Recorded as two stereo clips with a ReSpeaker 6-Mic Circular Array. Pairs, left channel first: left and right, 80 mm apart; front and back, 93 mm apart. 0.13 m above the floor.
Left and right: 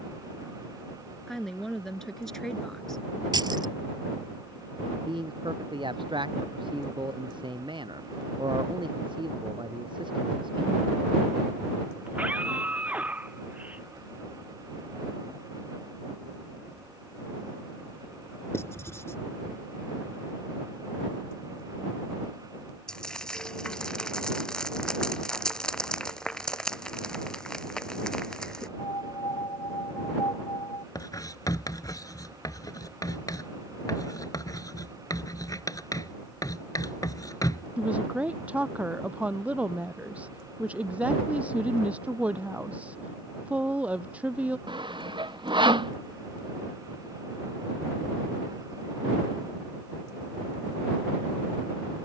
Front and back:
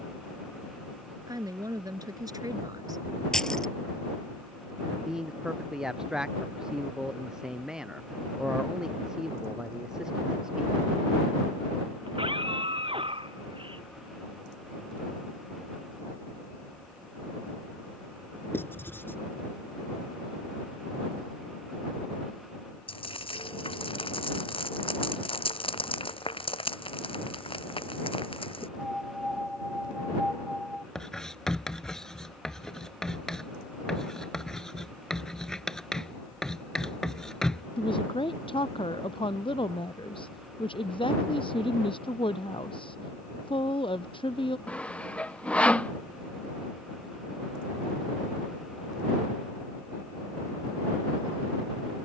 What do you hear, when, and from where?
1.3 s a woman speaking: 170° left
3.3 s keys jangling: 85° right
5.1 s a man speaking: 100° right
12.1 s a scream: 160° right
18.5 s writing: 55° left
22.9 s frying: 10° left
28.8 s a piano: 90° left
30.9 s writing: 80° left
37.8 s a woman speaking: 15° right
44.7 s sawing: 80° right